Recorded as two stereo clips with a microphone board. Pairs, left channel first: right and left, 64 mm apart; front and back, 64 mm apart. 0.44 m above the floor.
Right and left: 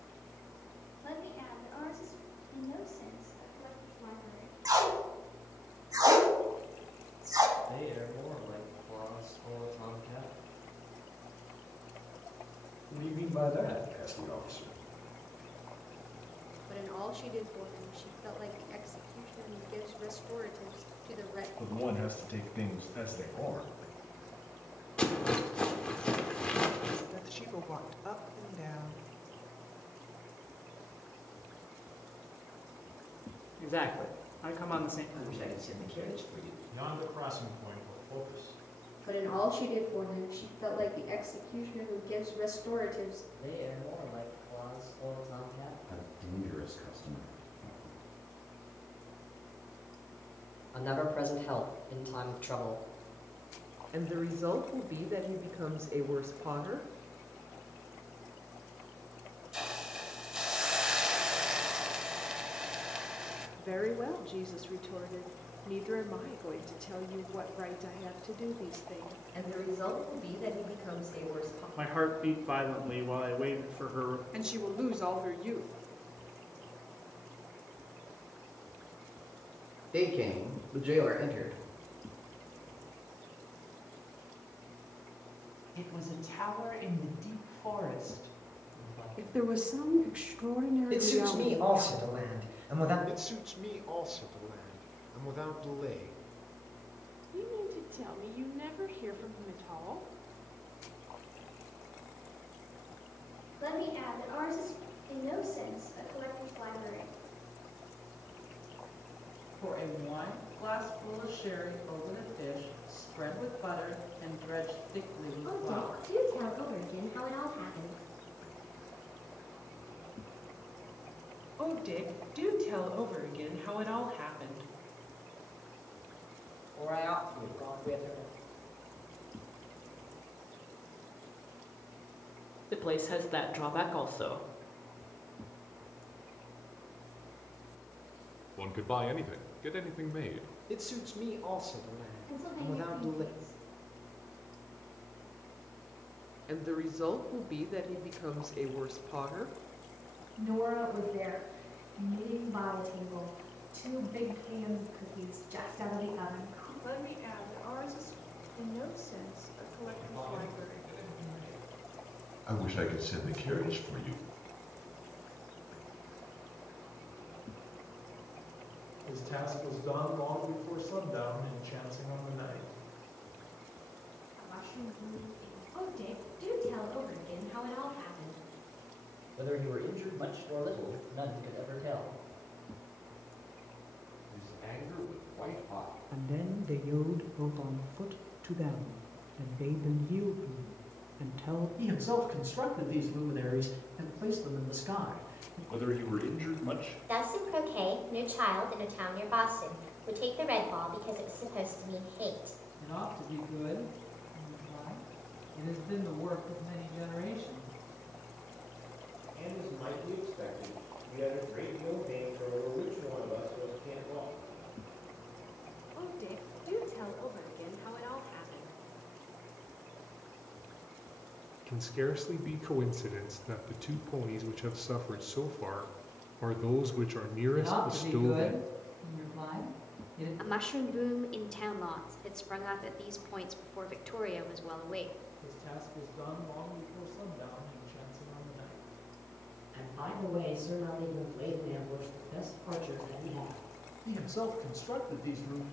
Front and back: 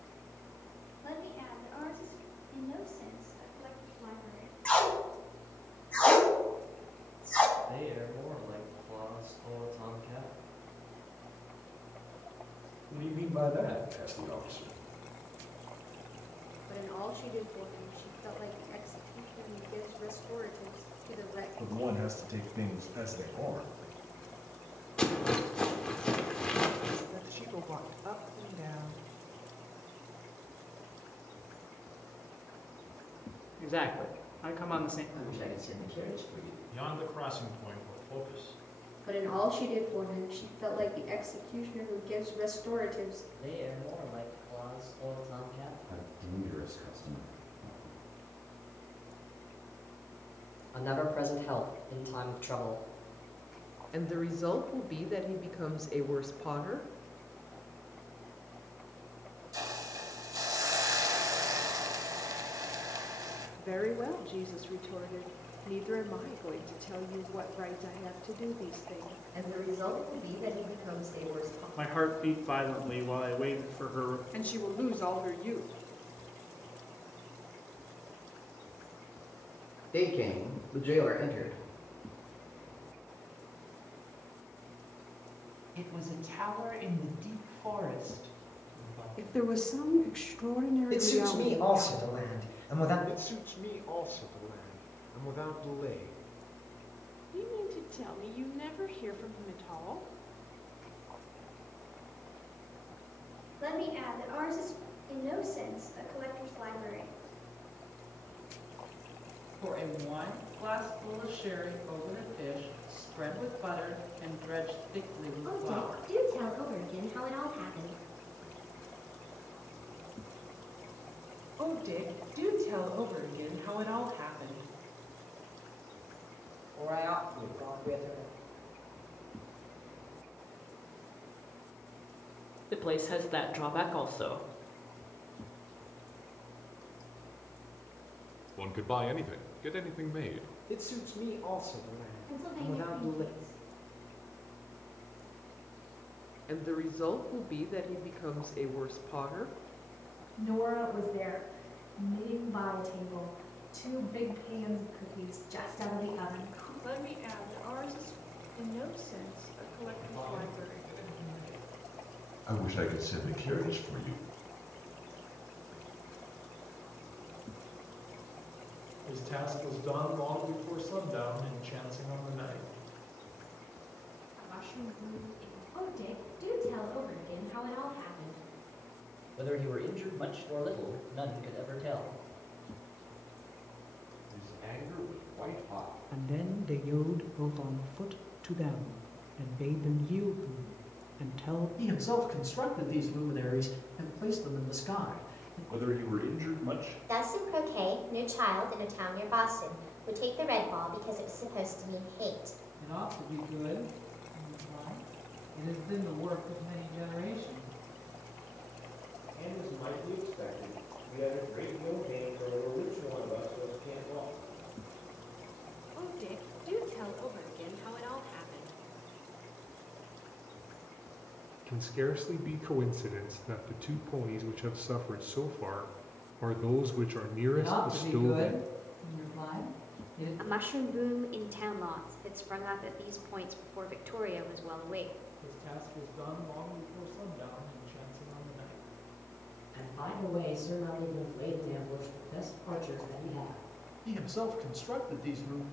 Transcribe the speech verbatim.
Let me add that ours is, in no sense, a collector's library. They are more like Claus or Tomcat. What do you mean by that? Asked the officer. But in all she did for him, she felt like the executioner who gives restoratives to the wreck. But one has to take things as they are. Bathsheba walked up and down. Exactly. I come on the same. I wish I could send the carriage for you. Beyond the crossing point or focus. But in all she did for him, she felt like the executioner who gives restoratives. They are more like Claus or Tomcat. A dangerous customer. A never-present help in time of trouble. And the result will be that he becomes a worse potter. Very well, Jesus retorted. Neither am I going to tell you what right I have to do these things. And the result will be that he becomes a worse potter. My heart beat violently while I waited for her. And she will lose all her youth. Day came. The jailer entered. It was a tower in the deep forest. If there was some extraordinary It suits reality. me also to land, and without... It suits me also to land, and without delay. You mean to tell me you never hear from him at all? Let me add that ours is, in no sense, a collector's library. For a wine glass full of sherry over the fish, spread with butter, and dredged thickly with oh, flour. Do tell over again how it all happened. Oh, Dick, do tell over again how it all happened. Or I ought to have gone with her. The place has that drawback also. One could buy anything, get anything made. It suits me also to land, and without delay. And the result will be that he becomes a worse potter. Nora was there, knitting by a table, two big pans of cookies just out of the oven. Let me add that ours is, in no sense, a collector's library. I wish I could send the carriage for you. His task was done long before sundown and chancing on the night. Oh, Dick, do tell over again how it all happened. Whether he were injured much or little, none could ever tell. His anger was white hot. And then the Yod rode on foot to them, and bade them yield them, and tell... He himself constructed these luminaries and placed them in the sky. Whether he were injured much... Thus in croquet, no child in a town near Boston would take the red ball because it was supposed to mean hate. It ought to be good. It has been the work of many generations. And as might be expected, we had a great deal of danger over which one of us was can't walk. Oh, Dick, do tell over again how it all happened. It can scarcely be coincidence that the two ponies which have suffered so far are those which are nearest the stove. A mushroom boom in town lots had sprung up at these points before Victoria was well awake. His task was done long before sundown and chancing on the night. And by the way, Sir Nottingham laid an ambush the best archer that we have. He himself constructed these rooms.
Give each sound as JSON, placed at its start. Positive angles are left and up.
{"t": 1.0, "sound": "a woman speaking", "azimuth_deg": -35, "distance_m": 2.5}
{"t": 4.7, "sound": "tape being pulled", "azimuth_deg": 70, "distance_m": 1.6}
{"t": 7.6, "sound": "a man speaking", "azimuth_deg": -120, "distance_m": 2.5}
{"t": 12.9, "sound": "a man speaking", "azimuth_deg": -115, "distance_m": 4.5}
{"t": 16.7, "sound": "a woman speaking", "azimuth_deg": 5, "distance_m": 1.2}
{"t": 21.6, "sound": "a man speaking", "azimuth_deg": -155, "distance_m": 1.7}
{"t": 25.0, "sound": "a rattle", "azimuth_deg": -50, "distance_m": 1.0}
{"t": 27.1, "sound": "a woman speaking", "azimuth_deg": -170, "distance_m": 0.9}
{"t": 33.6, "sound": "a woman speaking", "azimuth_deg": -55, "distance_m": 1.2}
{"t": 35.1, "sound": "a man speaking", "azimuth_deg": -5, "distance_m": 5.5}
{"t": 36.7, "sound": "a man speaking", "azimuth_deg": 70, "distance_m": 2.5}
{"t": 39.1, "sound": "a woman speaking", "azimuth_deg": -85, "distance_m": 3.5}
{"t": 43.3, "sound": "a man speaking", "azimuth_deg": -95, "distance_m": 2.5}
{"t": 45.9, "sound": "a man speaking", "azimuth_deg": -175, "distance_m": 2.5}
{"t": 50.7, "sound": "a man speaking", "azimuth_deg": -40, "distance_m": 1.5}
{"t": 53.9, "sound": "a woman speaking", "azimuth_deg": 85, "distance_m": 0.9}
{"t": 59.5, "sound": "a hiss", "azimuth_deg": 170, "distance_m": 0.7}
{"t": 63.6, "sound": "a woman speaking", "azimuth_deg": -30, "distance_m": 0.8}
{"t": 69.3, "sound": "a woman speaking", "azimuth_deg": -155, "distance_m": 4.0}
{"t": 71.8, "sound": "a man speaking", "azimuth_deg": 55, "distance_m": 1.2}
{"t": 74.3, "sound": "a woman speaking", "azimuth_deg": 25, "distance_m": 1.0}
{"t": 79.9, "sound": "a man speaking", "azimuth_deg": 30, "distance_m": 1.2}
{"t": 85.8, "sound": "a man speaking", "azimuth_deg": -115, "distance_m": 3.0}
{"t": 89.2, "sound": "a woman speaking", "azimuth_deg": 60, "distance_m": 0.9}
{"t": 90.9, "sound": "a man speaking", "azimuth_deg": 30, "distance_m": 2.0}
{"t": 93.1, "sound": "a man speaking", "azimuth_deg": 10, "distance_m": 1.0}
{"t": 97.3, "sound": "a woman speaking", "azimuth_deg": 55, "distance_m": 0.8}
{"t": 103.6, "sound": "a woman speaking", "azimuth_deg": -110, "distance_m": 5.5}
{"t": 109.6, "sound": "a woman speaking", "azimuth_deg": -105, "distance_m": 3.5}
{"t": 115.5, "sound": "a woman speaking", "azimuth_deg": -100, "distance_m": 4.0}
{"t": 121.6, "sound": "a woman speaking", "azimuth_deg": 165, "distance_m": 1.5}
{"t": 126.8, "sound": "a woman speaking", "azimuth_deg": -150, "distance_m": 3.0}
{"t": 132.7, "sound": "a woman speaking", "azimuth_deg": -50, "distance_m": 1.1}
{"t": 138.6, "sound": "a man speaking", "azimuth_deg": -60, "distance_m": 0.8}
{"t": 140.7, "sound": "a man speaking", "azimuth_deg": 0, "distance_m": 0.9}
{"t": 142.2, "sound": "a woman speaking", "azimuth_deg": -85, "distance_m": 3.5}
{"t": 146.5, "sound": "a woman speaking", "azimuth_deg": 20, "distance_m": 0.7}
{"t": 150.4, "sound": "a woman speaking", "azimuth_deg": 30, "distance_m": 3.0}
{"t": 156.8, "sound": "a woman speaking", "azimuth_deg": -65, "distance_m": 1.5}
{"t": 159.8, "sound": "a man speaking", "azimuth_deg": 10, "distance_m": 3.0}
{"t": 162.5, "sound": "a man speaking", "azimuth_deg": -20, "distance_m": 2.5}
{"t": 169.1, "sound": "a man speaking", "azimuth_deg": -80, "distance_m": 4.5}
{"t": 174.4, "sound": "a woman speaking", "azimuth_deg": -95, "distance_m": 4.5}
{"t": 175.7, "sound": "a woman speaking", "azimuth_deg": -15, "distance_m": 4.0}
{"t": 179.4, "sound": "a man speaking", "azimuth_deg": 90, "distance_m": 2.0}
{"t": 184.3, "sound": "a man speaking", "azimuth_deg": -125, "distance_m": 2.5}
{"t": 186.1, "sound": "a woman speaking", "azimuth_deg": 105, "distance_m": 1.0}
{"t": 191.8, "sound": "a man speaking", "azimuth_deg": 35, "distance_m": 2.5}
{"t": 195.7, "sound": "a man speaking", "azimuth_deg": -160, "distance_m": 2.5}
{"t": 197.1, "sound": "a woman speaking", "azimuth_deg": 145, "distance_m": 1.6}
{"t": 202.8, "sound": "a woman speaking", "azimuth_deg": -130, "distance_m": 4.0}
{"t": 209.3, "sound": "a man speaking", "azimuth_deg": 5, "distance_m": 5.0}
{"t": 216.0, "sound": "a woman speaking", "azimuth_deg": -65, "distance_m": 1.2}
{"t": 221.7, "sound": "a man speaking", "azimuth_deg": 165, "distance_m": 0.7}
{"t": 227.5, "sound": "a woman speaking", "azimuth_deg": 15, "distance_m": 4.5}
{"t": 230.4, "sound": "a woman speaking", "azimuth_deg": -160, "distance_m": 1.0}
{"t": 235.4, "sound": "a man speaking", "azimuth_deg": -120, "distance_m": 3.5}
{"t": 239.7, "sound": "a man speaking", "azimuth_deg": 25, "distance_m": 5.0}
{"t": 244.1, "sound": "a man speaking", "azimuth_deg": -90, "distance_m": 2.0}